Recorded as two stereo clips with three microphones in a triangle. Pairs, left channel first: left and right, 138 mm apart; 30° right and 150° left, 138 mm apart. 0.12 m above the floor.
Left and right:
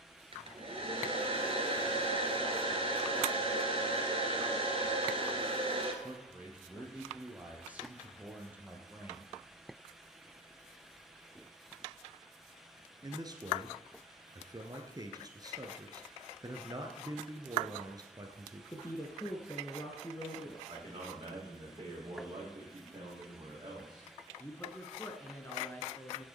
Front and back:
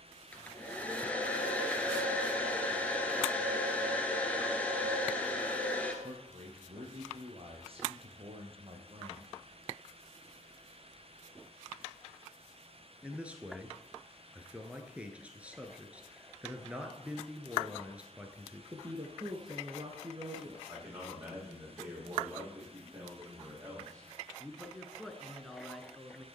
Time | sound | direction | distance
0.3 | a hair dryer | 105° right | 1.9 m
6.0 | a man speaking | 170° right | 2.5 m
13.0 | a man speaking | 135° right | 1.5 m
18.7 | a woman speaking | 140° left | 1.5 m
20.7 | a man speaking | 145° right | 6 m
24.4 | a man speaking | 60° left | 1.3 m